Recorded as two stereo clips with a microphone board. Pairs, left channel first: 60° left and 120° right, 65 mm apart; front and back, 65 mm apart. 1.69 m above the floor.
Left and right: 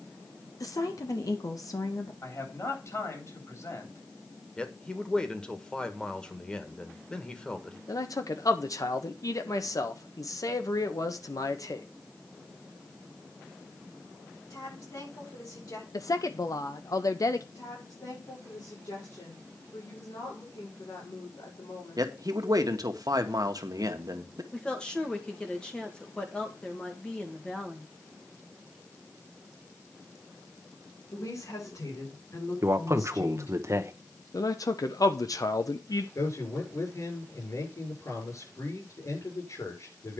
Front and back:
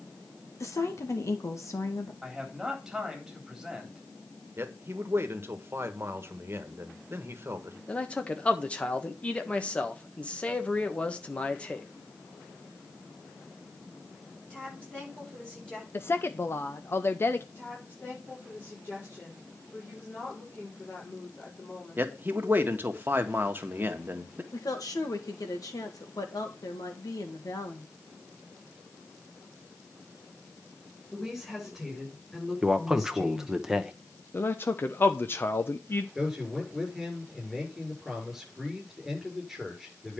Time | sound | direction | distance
0.6 | a woman speaking | 35° left | 2.5 m
2.2 | a man speaking | 100° left | 3.5 m
4.6 | a man speaking | 135° left | 1.5 m
7.9 | a man speaking | 70° left | 1.3 m
14.5 | a woman speaking | 75° left | 7.5 m
15.9 | a woman speaking | 50° left | 0.7 m
17.5 | a woman speaking | 60° left | 5 m
22.0 | a man speaking | 120° right | 1.5 m
24.5 | a woman speaking | 15° right | 2.0 m
31.1 | a woman speaking | 90° left | 6.5 m
32.6 | a man speaking | 100° right | 1.0 m
34.3 | a man speaking | 50° left | 1.0 m
36.1 | a man speaking | 95° left | 6.5 m